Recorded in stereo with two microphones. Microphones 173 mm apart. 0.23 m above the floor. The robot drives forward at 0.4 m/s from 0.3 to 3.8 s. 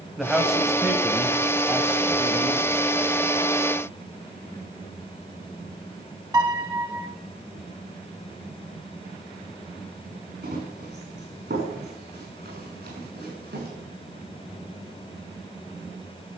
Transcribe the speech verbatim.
The house is taken as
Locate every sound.
0.2 s a man speaking: centre (ahead or behind), 1.0 m
6.3 s a piano: 20° right (ahead or behind), 1.3 m
10.4 s running footsteps: 70° right (ahead or behind), 4 m; by 13.7 s 75° right (ahead or behind), 7 m